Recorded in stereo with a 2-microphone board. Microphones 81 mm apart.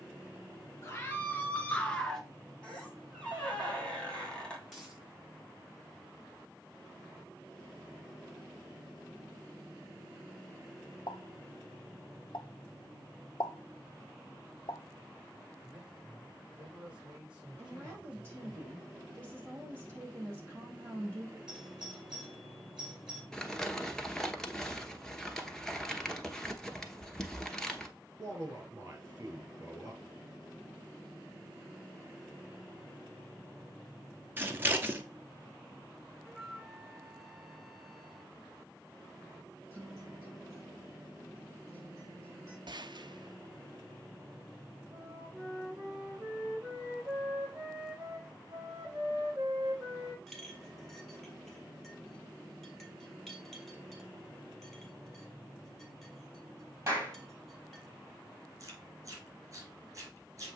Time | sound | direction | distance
0.8 | a scream | 30° left (ahead or behind) | 2 m
2.6 | a squeak | 10° left (ahead or behind) | 2.5 m
4.7 | a dropped coin | centre (ahead or behind) | 3.5 m
11.1 | a pop | 70° left (ahead or behind) | 0.7 m
15.6 | a man speaking | 15° right (ahead or behind) | 6 m
17.6 | a woman speaking | 25° right (ahead or behind) | 4.5 m
21.5 | a doorbell | 10° right (ahead or behind) | 3.5 m
23.3 | crumpling | 5° left (ahead or behind) | 1.0 m
28.2 | a man speaking | 35° right (ahead or behind) | 3 m
34.4 | scissors | 25° right (ahead or behind) | 1.1 m
36.3 | a flute | centre (ahead or behind) | 0.9 m
39.7 | a guitar | 35° right (ahead or behind) | 3 m
42.7 | a gunshot | 65° right (ahead or behind) | 0.5 m
44.9 | a flute | 20° right (ahead or behind) | 6 m
50.3 | a clink | 5° left (ahead or behind) | 2 m
56.9 | a clap | 30° right (ahead or behind) | 3.5 m
58.6 | chewing | 35° right (ahead or behind) | 4 m